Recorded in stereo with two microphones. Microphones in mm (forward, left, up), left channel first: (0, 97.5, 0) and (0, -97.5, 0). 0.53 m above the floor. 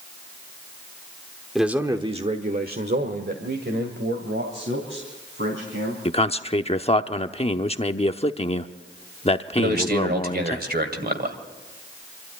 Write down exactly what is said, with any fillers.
It is under these regulations only that we can import wrought silks, French camel. You concentrate your thought on a pain which may be afflicting you. That pain Another standard altogether is direct to my life.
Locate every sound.
1.6 s a man speaking: centre (ahead or behind), 1.1 m; by 6.0 s 75° right (ahead or behind), 4.5 m
6.0 s a man speaking: 30° left (ahead or behind), 0.9 m
9.6 s a man speaking: 55° right (ahead or behind), 2.5 m